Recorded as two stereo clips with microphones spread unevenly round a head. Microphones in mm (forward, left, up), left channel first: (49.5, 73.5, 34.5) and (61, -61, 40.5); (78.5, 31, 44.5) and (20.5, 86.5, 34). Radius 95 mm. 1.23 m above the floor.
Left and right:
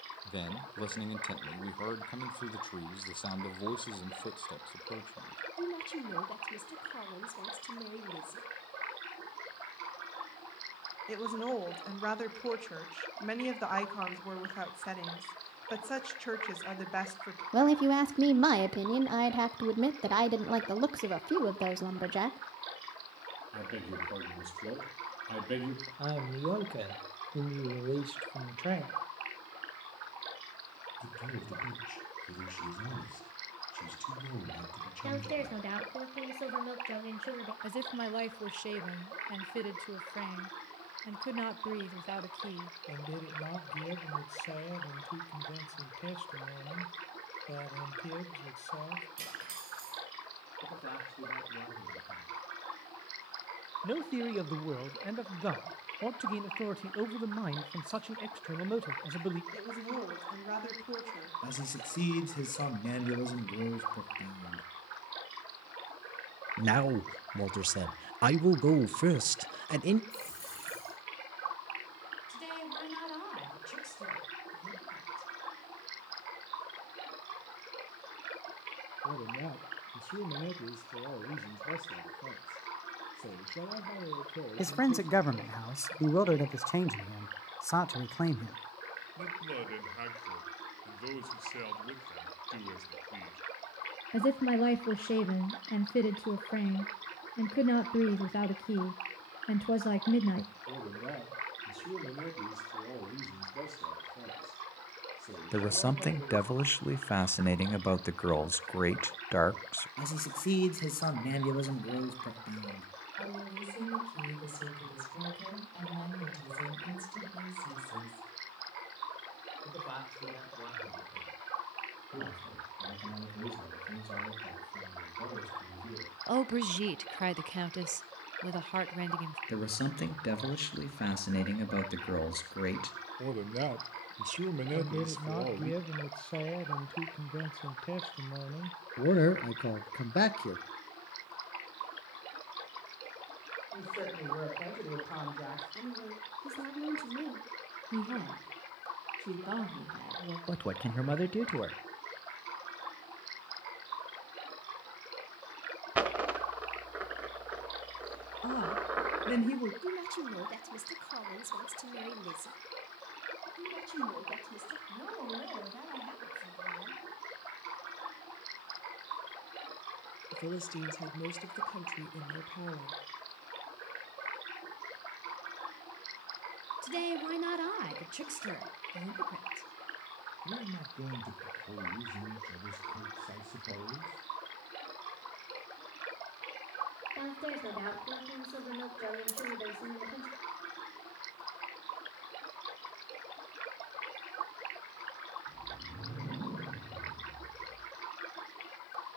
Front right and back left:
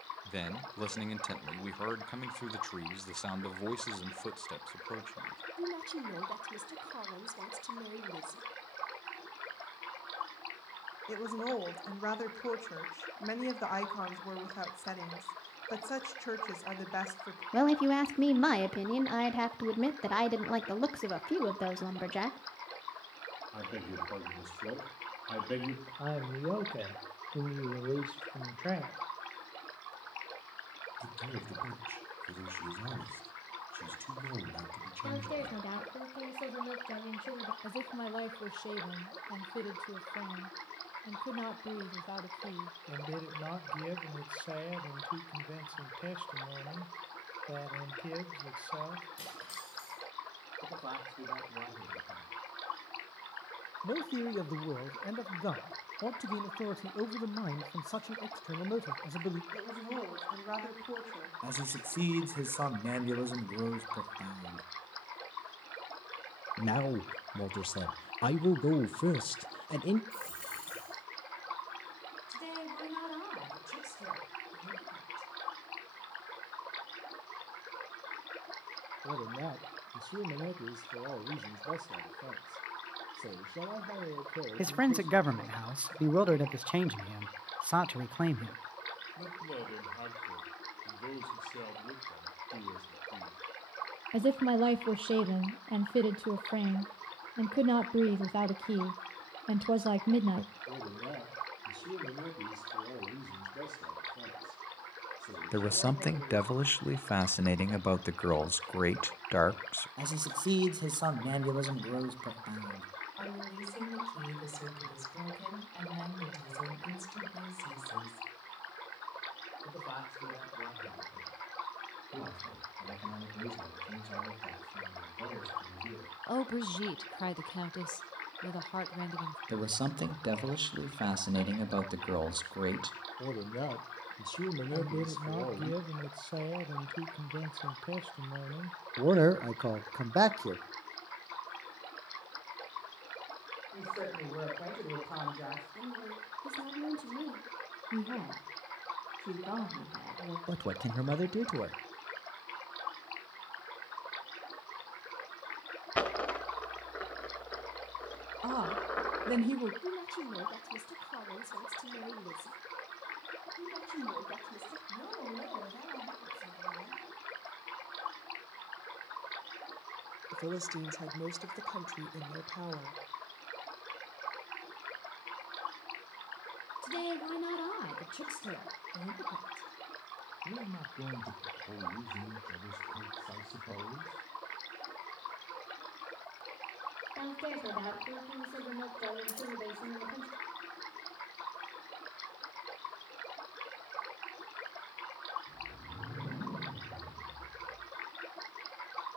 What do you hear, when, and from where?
0.2 s a man speaking: 40° left, 0.9 m
5.6 s a woman speaking: 150° left, 1.3 m
11.1 s a woman speaking: 10° left, 1.8 m
17.5 s a woman speaking: 135° right, 0.6 m
23.5 s a man speaking: 140° right, 3 m
26.0 s a man speaking: 145° right, 1.1 m
31.0 s a man speaking: 75° left, 3 m
35.0 s a woman speaking: 50° right, 1.6 m
37.6 s a woman speaking: 85° right, 0.8 m
42.9 s a man speaking: 65° left, 1.5 m
49.2 s cutlery clinking: 70° right, 3.5 m
50.6 s a man speaking: 115° left, 2 m
53.8 s a man speaking: straight ahead, 0.7 m
59.5 s a woman speaking: 130° right, 3 m
61.4 s a man speaking: 70° left, 1.3 m
66.6 s a man speaking: 65° right, 0.5 m
70.1 s a dropped coin: 35° left, 8 m
72.3 s a woman speaking: 10° left, 8 m
79.0 s a man speaking: 115° left, 1.1 m
84.6 s a man speaking: 120° left, 0.6 m
89.2 s a man speaking: 85° right, 1.9 m
94.1 s a woman speaking: 130° left, 0.5 m
100.7 s a man speaking: 175° right, 3 m
105.5 s a man speaking: 20° left, 0.6 m
110.0 s a man speaking: 115° left, 1.5 m
113.2 s a woman speaking: 40° left, 9.5 m
119.7 s a man speaking: 15° left, 5.5 m
122.1 s a man speaking: 35° left, 7.5 m
126.3 s a woman speaking: 70° right, 0.5 m
129.5 s a man speaking: 110° left, 1.5 m
133.2 s a man speaking: 80° right, 1.0 m
134.7 s a man speaking: straight behind, 0.6 m
139.0 s a man speaking: 90° left, 0.6 m
143.7 s a woman speaking: 20° left, 4.5 m
145.8 s a woman speaking: 175° right, 3 m
147.9 s a woman speaking: 150° right, 1.9 m
150.5 s a man speaking: 175° left, 0.7 m
155.9 s a dropped coin: 25° right, 1.0 m
158.4 s a woman speaking: 130° left, 0.9 m
159.8 s a woman speaking: 95° right, 1.4 m
163.6 s a woman speaking: 150° right, 3.5 m
164.9 s a woman speaking: 5° right, 8.5 m
170.3 s a woman speaking: 100° left, 1.1 m
176.8 s a woman speaking: 70° right, 1.5 m
180.4 s a man speaking: 130° right, 1.1 m
187.2 s a woman speaking: 150° right, 4.5 m
189.3 s scissors: 40° right, 1.9 m
195.5 s a whoosh: 25° left, 9.5 m